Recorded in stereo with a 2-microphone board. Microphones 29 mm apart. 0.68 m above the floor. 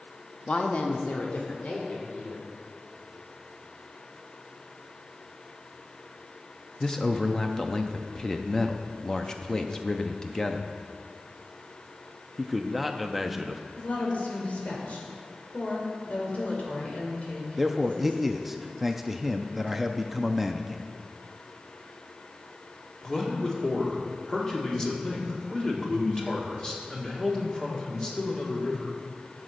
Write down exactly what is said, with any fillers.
Why then is there a different date every year? This overlapped a length of pitted metal, large plates riveted together. He could not imagine of. Allowed to soon dispatched, or though dilatory and indicating. Therefore it is, thanks to him, that I have become a man again. Glutted with horror, Hercules at length quitted gloomy Tartarus and beheld in front of him still another river,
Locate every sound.
0.5 s a woman speaking: 35° left (ahead or behind), 0.7 m; by 2.5 s 75° left (ahead or behind), 2.5 m
6.8 s a man speaking: 20° left (ahead or behind), 0.6 m
12.4 s a man speaking: 10° right (ahead or behind), 0.6 m
13.8 s a woman speaking: 60° left (ahead or behind), 2.5 m
17.6 s a man speaking: 10° right (ahead or behind), 0.5 m
23.0 s a man speaking: 25° left (ahead or behind), 1.7 m